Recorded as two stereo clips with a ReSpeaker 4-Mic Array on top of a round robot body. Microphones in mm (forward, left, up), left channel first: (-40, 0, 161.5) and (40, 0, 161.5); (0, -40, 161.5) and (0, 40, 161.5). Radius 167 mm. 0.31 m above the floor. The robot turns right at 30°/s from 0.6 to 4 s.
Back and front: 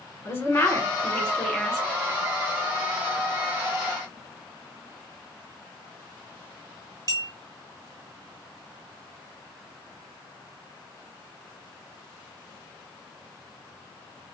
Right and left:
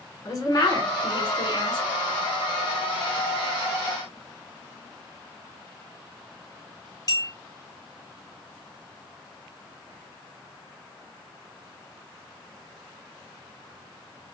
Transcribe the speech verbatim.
What is the matter? He hastily asked.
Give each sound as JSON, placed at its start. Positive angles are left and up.
{"t": 0.2, "sound": "a woman speaking", "azimuth_deg": -130, "distance_m": 1.4}
{"t": 7.1, "sound": "a clink", "azimuth_deg": -50, "distance_m": 2.5}